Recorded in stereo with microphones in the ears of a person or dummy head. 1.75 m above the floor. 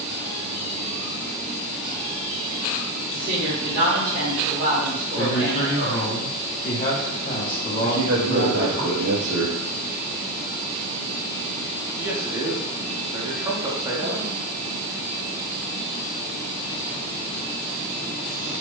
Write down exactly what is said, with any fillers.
Signor, ti danno cento uguali. They return home. He has to pass the law. He has no answer. Yes, it is. Turn your trunk upside down.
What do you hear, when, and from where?
3.1 s a woman speaking: 40° right (ahead or behind), 1.4 m
5.1 s a man speaking: 40° left (ahead or behind), 1.4 m
7.8 s a man speaking: 70° right (ahead or behind), 1.1 m
11.9 s a man speaking: 15° right (ahead or behind), 0.5 m